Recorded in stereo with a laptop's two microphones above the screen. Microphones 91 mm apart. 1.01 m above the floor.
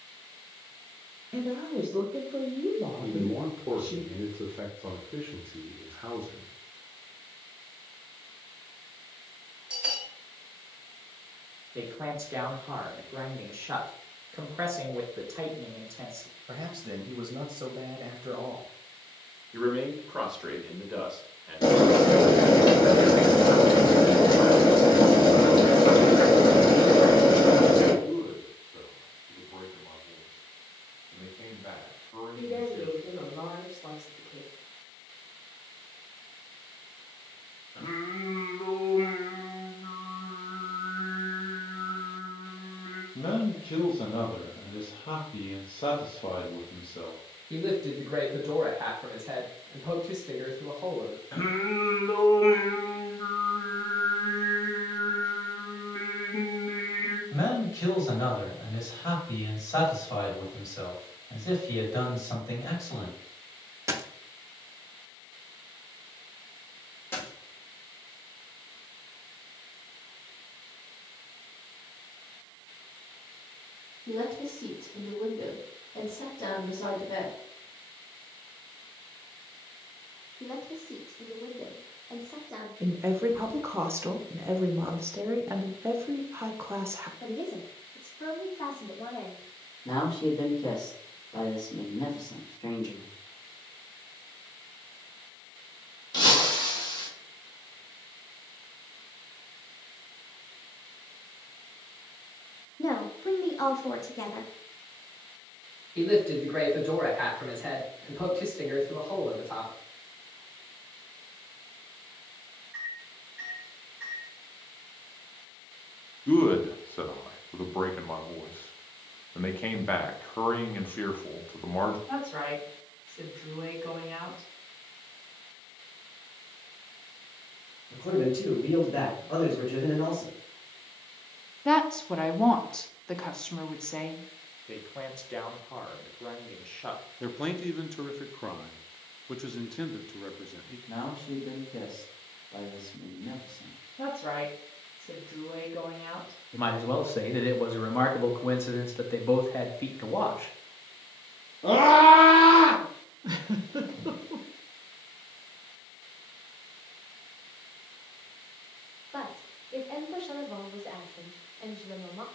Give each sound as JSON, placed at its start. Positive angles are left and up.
{"t": 1.3, "sound": "a woman speaking", "side_deg": -20, "distance_m": 1.1}
{"t": 3.0, "sound": "a man speaking", "side_deg": -25, "distance_m": 0.5}
{"t": 9.7, "sound": "a bell", "side_deg": -10, "distance_m": 0.8}
{"t": 11.8, "sound": "a man speaking", "side_deg": -25, "distance_m": 1.6}
{"t": 16.5, "sound": "a man speaking", "side_deg": -45, "distance_m": 0.6}
{"t": 19.5, "sound": "a man speaking", "side_deg": -10, "distance_m": 1.4}
{"t": 21.6, "sound": "boiling", "side_deg": 50, "distance_m": 1.8}
{"t": 28.0, "sound": "a man speaking", "side_deg": 35, "distance_m": 1.3}
{"t": 32.4, "sound": "a woman speaking", "side_deg": 30, "distance_m": 1.4}
{"t": 37.8, "sound": "singing", "side_deg": 65, "distance_m": 0.8}
{"t": 43.1, "sound": "a man speaking", "side_deg": 65, "distance_m": 0.8}
{"t": 47.5, "sound": "a man speaking", "side_deg": -20, "distance_m": 0.9}
{"t": 51.3, "sound": "singing", "side_deg": 35, "distance_m": 1.0}
{"t": 57.3, "sound": "a man speaking", "side_deg": 40, "distance_m": 2.5}
{"t": 63.9, "sound": "a dropped coin", "side_deg": -30, "distance_m": 0.5}
{"t": 67.1, "sound": "a dropped coin", "side_deg": 25, "distance_m": 1.5}
{"t": 74.1, "sound": "a woman speaking", "side_deg": 45, "distance_m": 2.0}
{"t": 80.4, "sound": "a woman speaking", "side_deg": 0, "distance_m": 0.6}
{"t": 82.8, "sound": "a woman speaking", "side_deg": -30, "distance_m": 0.6}
{"t": 87.2, "sound": "a woman speaking", "side_deg": 50, "distance_m": 2.0}
{"t": 89.8, "sound": "a man speaking", "side_deg": 45, "distance_m": 1.8}
{"t": 96.1, "sound": "breaking glass", "side_deg": 50, "distance_m": 1.2}
{"t": 102.8, "sound": "a woman speaking", "side_deg": 35, "distance_m": 0.9}
{"t": 106.0, "sound": "a man speaking", "side_deg": 10, "distance_m": 2.5}
{"t": 112.7, "sound": "a microwave", "side_deg": 5, "distance_m": 2.5}
{"t": 116.3, "sound": "a man speaking", "side_deg": 20, "distance_m": 0.5}
{"t": 122.1, "sound": "a woman speaking", "side_deg": 5, "distance_m": 2.5}
{"t": 127.9, "sound": "a man speaking", "side_deg": 70, "distance_m": 2.0}
{"t": 131.7, "sound": "a woman speaking", "side_deg": 5, "distance_m": 0.6}
{"t": 134.7, "sound": "a man speaking", "side_deg": 10, "distance_m": 0.6}
{"t": 137.2, "sound": "a man speaking", "side_deg": 5, "distance_m": 0.5}
{"t": 140.9, "sound": "a man speaking", "side_deg": 55, "distance_m": 1.0}
{"t": 144.0, "sound": "a woman speaking", "side_deg": 70, "distance_m": 1.0}
{"t": 146.5, "sound": "a man speaking", "side_deg": 25, "distance_m": 1.0}
{"t": 151.6, "sound": "a scream", "side_deg": 80, "distance_m": 1.5}
{"t": 153.2, "sound": "a giggle", "side_deg": -50, "distance_m": 0.5}
{"t": 159.1, "sound": "a woman speaking", "side_deg": 5, "distance_m": 1.7}